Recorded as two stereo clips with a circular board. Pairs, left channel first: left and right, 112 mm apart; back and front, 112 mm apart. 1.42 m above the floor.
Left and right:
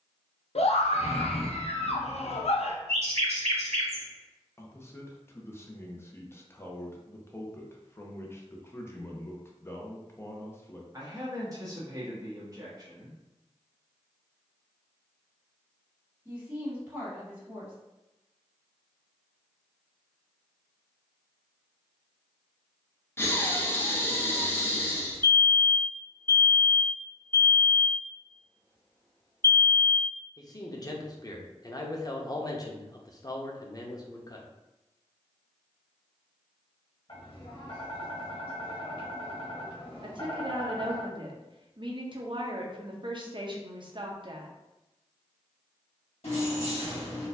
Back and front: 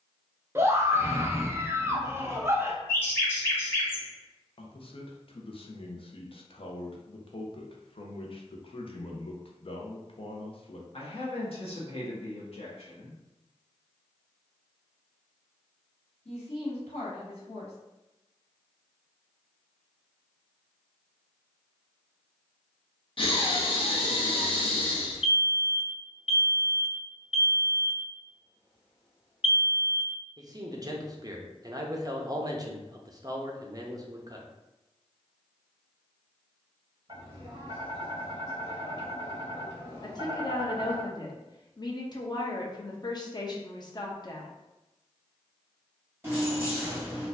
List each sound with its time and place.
0.6 s a scream: 70° left, 0.7 m
2.9 s a bird: 110° right, 1.4 m
4.6 s a man speaking: 155° left, 0.6 m
10.9 s a man speaking: 150° right, 1.1 m
16.2 s a woman speaking: 160° right, 1.9 m
23.2 s breathing: 155° left, 0.7 m
25.2 s a fire alarm: 155° left, 1.3 m
30.4 s a man speaking: 45° left, 0.6 m
37.1 s tapping: 55° left, 1.4 m
40.0 s a woman speaking: 130° right, 0.6 m
46.2 s keys jangling: 70° left, 1.9 m